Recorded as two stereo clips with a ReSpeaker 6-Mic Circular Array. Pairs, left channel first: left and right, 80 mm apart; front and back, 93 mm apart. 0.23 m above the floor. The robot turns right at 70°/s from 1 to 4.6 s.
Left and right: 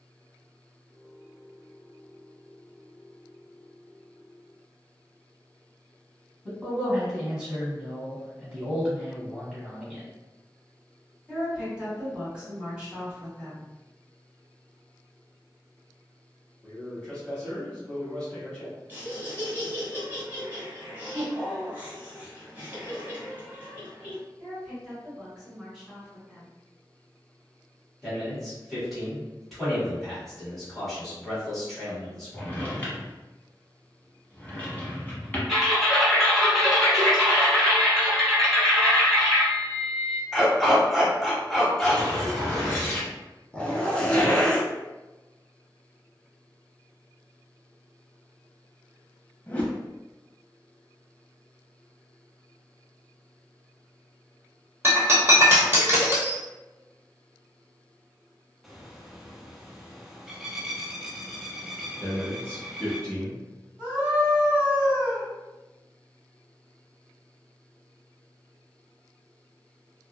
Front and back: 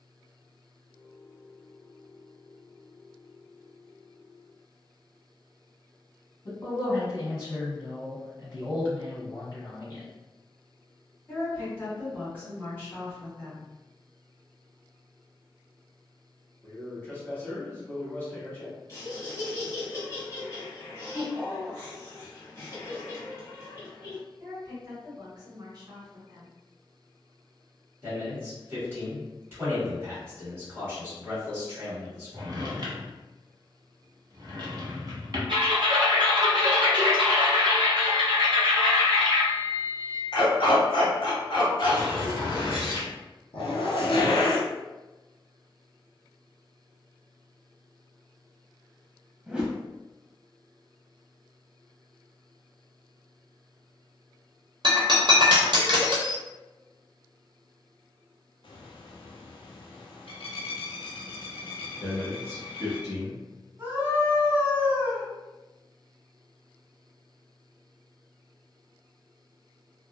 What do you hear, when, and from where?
6.5 s a man speaking: 10° right, 1.5 m
11.3 s a woman speaking: 30° right, 1.4 m
16.6 s a man speaking: 30° left, 1.1 m
18.9 s laughter: 35° right, 1.2 m
24.4 s a woman speaking: 170° right, 1.4 m
28.0 s a man speaking: 175° left, 1.5 m
32.3 s a drawer: 155° left, 0.7 m
35.5 s typing on a keyboard: straight behind, 1.1 m
40.3 s a dog barking: straight ahead, 1.0 m
41.8 s a whoosh: 10° left, 1.0 m
43.5 s a zipper: 10° left, 0.6 m
49.5 s a whoosh: 115° left, 0.5 m
54.8 s breaking glass: 150° right, 0.9 m
58.6 s a bird: 5° right, 0.5 m
62.0 s a man speaking: 155° left, 1.0 m
63.8 s a scream: 145° right, 1.3 m